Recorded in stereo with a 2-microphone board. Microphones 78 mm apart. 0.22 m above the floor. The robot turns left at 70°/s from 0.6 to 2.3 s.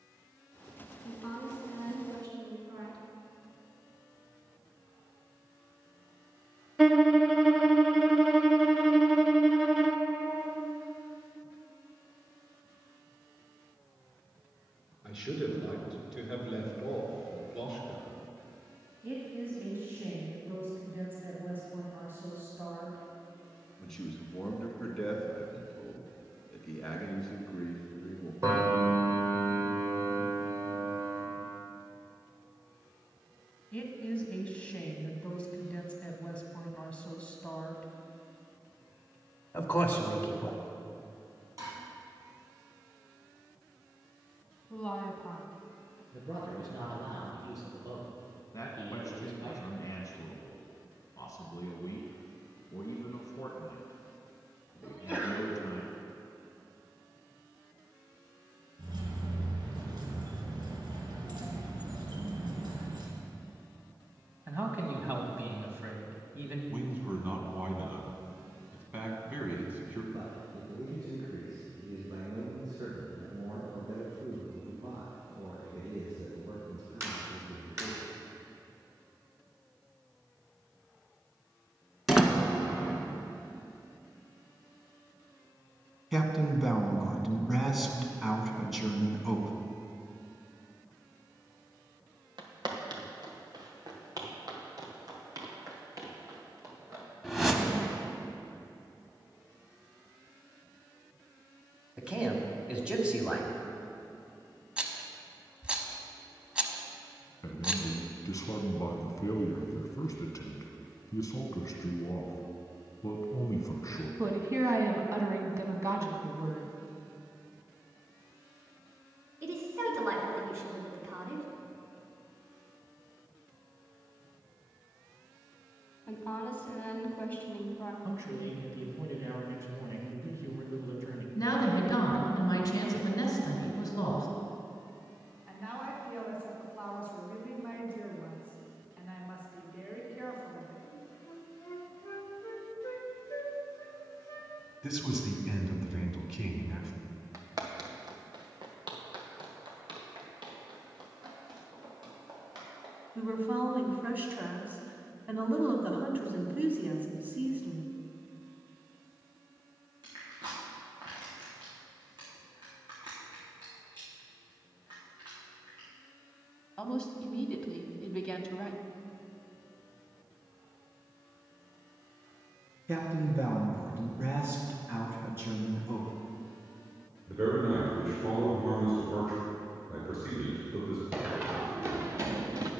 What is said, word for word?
In Pakistan, Kashmir, right? I should have liked to have left off with Ploshka. It is a shame those students at West Point are so starved. When she was informed of her death, I've been told that the agonies of grief were immortal. It is a shame that those students at West Point are so starved. Of course, Yukiko. Rely upon. The brother is not allowed the use of the boat. That He is question his is wife. unanswerable. Possibly a week, or even a fortnight. We have no time. And how can you help being afraid, even Wings were not wide enough. It's bagged very insecure. But with the wages increase, he is by no means certain that more or better food will be bought, or if it is that the workman's pound is being taken. Captain Baumgarten rasped out a German oath. The camp is gypsy-like. At Andy, disheartened by the failure of their first attempt, the assaulters drew off, but only for a short. But here I am uttering demagogical words. It is so delightful that you should leave the Cardiff. An honest and unquestioning right. Punctually at the appointed hour next morning, the good humored little attorney. Now they had gone, and my chance at the nest study was lost. And now I feel as if the flowers were really my dear ones, and I must be very careful of it. This was the end of the Vandal King in that. We were following fresh tracks, and a little of the hunter's enthusiasm seized me. Almost immediately, it began to write. Captain Baumgarten rasped out a German oath. The very night which followed Marma's departure, I proceeded to put this...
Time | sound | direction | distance
1.0 | a woman speaking | 20° left | 3 m
6.8 | a violin | 5° right (ahead or behind) | 0.7 m
15.0 | a man speaking | 10° right (ahead or behind) | 3 m
19.0 | a woman speaking | 30° right (ahead or behind) | 1.7 m
23.8 | a man speaking | 5° left (ahead or behind) | 1.9 m
28.4 | a piano | 40° right (ahead or behind) | 3 m
33.7 | a woman speaking | 15° left (ahead or behind) | 1.5 m
39.5 | a man speaking | 25° left (ahead or behind) | 1.2 m
41.6 | dishes clattering | 45° right (ahead or behind) | 4 m
44.7 | a woman speaking | 15° left (ahead or behind) | 1.2 m
46.1 | a man speaking | 50° right (ahead or behind) | 4 m
48.5 | a man speaking | 45° left (ahead or behind) | 1.9 m
54.8 | a sneeze | 20° right (ahead or behind) | 1.4 m
58.8 | keys jangling | 70° right (ahead or behind) | 2.0 m
64.5 | a man speaking | 25° right (ahead or behind) | 1.6 m
66.7 | a man speaking | 25° right (ahead or behind) | 1.6 m
70.1 | a man speaking | 60° right (ahead or behind) | 2.0 m
77.0 | a clap | 35° right (ahead or behind) | 2.5 m
82.1 | a door slam | 5° right (ahead or behind) | 1.8 m
86.1 | a man speaking | centre (ahead or behind) | 1.6 m
92.4 | footsteps | 75° right (ahead or behind) | 2.0 m
97.2 | a whoosh | 5° right (ahead or behind) | 1.1 m
102.0 | a man speaking | 15° right (ahead or behind) | 1.6 m
104.8 | a rattle | 15° right (ahead or behind) | 1.1 m
107.4 | a man speaking | 45° left (ahead or behind) | 1.6 m
114.2 | a woman speaking | 40° right (ahead or behind) | 1.4 m
119.4 | a woman speaking | 35° right (ahead or behind) | 2.5 m
126.1 | a woman speaking | 20° left (ahead or behind) | 1.2 m
128.0 | a man speaking | 40° right (ahead or behind) | 2.0 m
131.3 | a woman speaking | 45° left (ahead or behind) | 2.5 m
135.5 | a woman speaking | 25° right (ahead or behind) | 1.6 m
140.8 | a flute | 35° left (ahead or behind) | 1.9 m
144.8 | a man speaking | 5° right (ahead or behind) | 1.5 m
147.3 | footsteps | 45° right (ahead or behind) | 1.7 m
153.2 | a woman speaking | 25° right (ahead or behind) | 1.5 m
160.0 | crushing | 75° right (ahead or behind) | 4.5 m
166.8 | a woman speaking | 10° left (ahead or behind) | 0.9 m
172.9 | a man speaking | 30° right (ahead or behind) | 2.5 m
177.3 | a man speaking | 40° right (ahead or behind) | 2.5 m
181.1 | running footsteps | 20° right (ahead or behind) | 1.7 m